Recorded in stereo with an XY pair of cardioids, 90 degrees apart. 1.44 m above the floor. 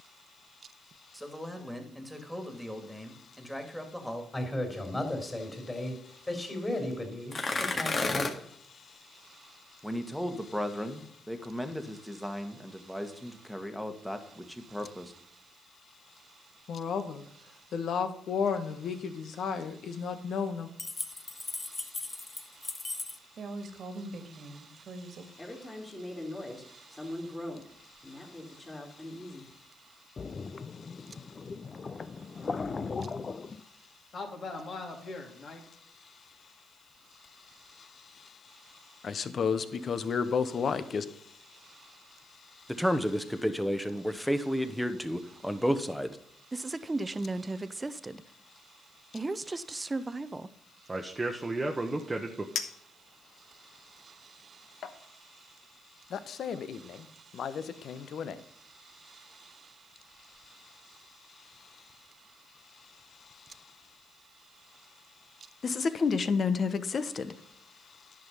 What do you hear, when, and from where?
1.1 s a man speaking: straight ahead, 2.5 m
4.3 s a man speaking: 15° left, 3.5 m
7.3 s tearing paper: 35° left, 1.7 m
9.8 s a man speaking: straight ahead, 1.6 m
16.7 s a woman speaking: 65° left, 1.5 m
20.8 s keys jangling: 25° left, 1.0 m
23.4 s a woman speaking: 60° right, 1.8 m
25.4 s a woman speaking: 10° left, 2.5 m
30.2 s a splash: 35° left, 0.6 m
34.1 s a man speaking: 50° left, 3 m
39.0 s a man speaking: 50° left, 1.0 m
42.7 s a man speaking: straight ahead, 1.1 m
46.5 s a woman speaking: 20° right, 0.7 m
50.9 s a man speaking: 20° right, 1.1 m
52.5 s a clink: 70° left, 1.2 m
56.1 s a man speaking: 65° left, 0.9 m
65.6 s a woman speaking: 45° left, 1.0 m